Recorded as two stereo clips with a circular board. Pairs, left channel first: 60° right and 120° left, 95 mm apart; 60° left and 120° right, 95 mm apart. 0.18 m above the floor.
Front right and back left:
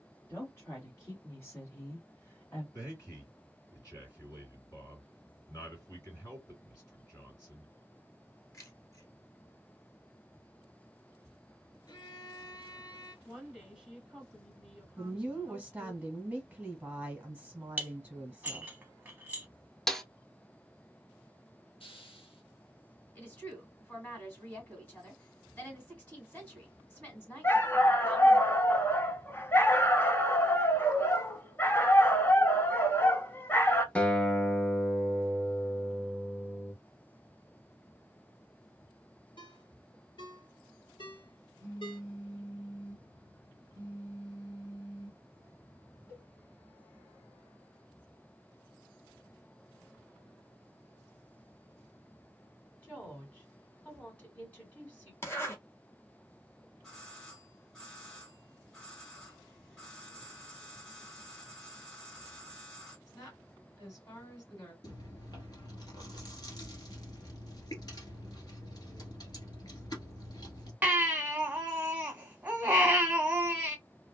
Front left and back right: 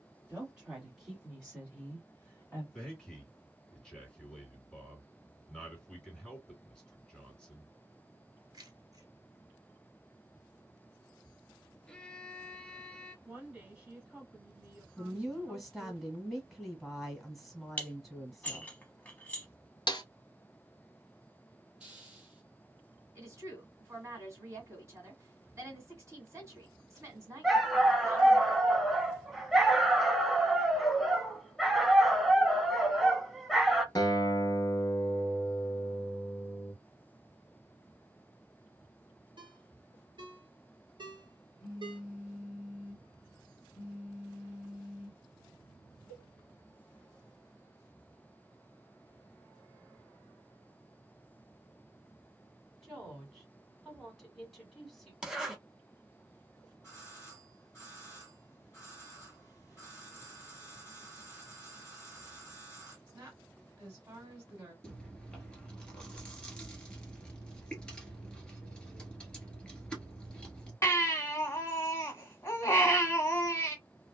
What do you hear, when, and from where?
0.3 s a woman speaking: 65° right, 1.5 m; by 2.6 s straight ahead, 2 m
2.7 s a man speaking: 20° right, 2.5 m
8.5 s keys jangling: 100° right, 1.0 m
11.9 s a violin: 20° right, 0.6 m
13.2 s a woman speaking: 170° right, 1.0 m
15.0 s a woman speaking: 150° left, 1.2 m
17.8 s dishes clattering: 95° left, 0.7 m
19.9 s a snare drum: 25° left, 0.6 m
21.8 s a hiss: 45° right, 1.2 m
23.1 s a woman speaking: 105° right, 1.6 m
27.4 s a dog barking: 30° right, 0.5 m
34.0 s a guitar: 15° left, 0.6 m
39.4 s a ringtone: 90° right, 1.1 m
41.6 s a phone buzzing: 40° right, 2 m
46.1 s a cowbell: 20° right, 1.6 m
52.8 s a woman speaking: 25° right, 1.5 m
55.2 s a zipper: 50° right, 0.8 m
56.8 s a doorbell: 15° left, 2.5 m
63.1 s a woman speaking: 75° right, 1.9 m
64.8 s chewing: 20° right, 1.2 m
70.8 s a baby crying: 65° left, 0.9 m